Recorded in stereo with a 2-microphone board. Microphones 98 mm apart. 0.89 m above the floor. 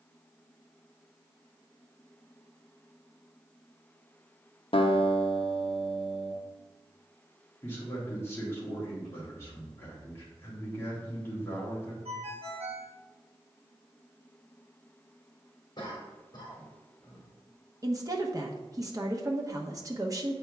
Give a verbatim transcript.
He selected six or eight letters from the package and began to devour them. Instead of that, he started from the palace to go shoot.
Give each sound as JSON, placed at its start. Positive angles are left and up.
{"t": 4.7, "sound": "a guitar", "side_deg": 65, "distance_m": 0.7}
{"t": 7.6, "sound": "a man speaking", "side_deg": 25, "distance_m": 2.5}
{"t": 12.1, "sound": "a ringtone", "side_deg": -75, "distance_m": 1.2}
{"t": 15.8, "sound": "a cough", "side_deg": 45, "distance_m": 3.0}
{"t": 17.8, "sound": "a woman speaking", "side_deg": -35, "distance_m": 0.9}